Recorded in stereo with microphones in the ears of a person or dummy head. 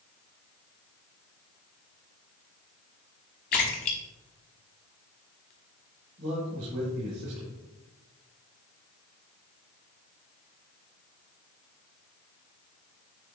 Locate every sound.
3.5 s a splash: 40° left (ahead or behind), 1.1 m
6.2 s a man speaking: 65° right (ahead or behind), 2.5 m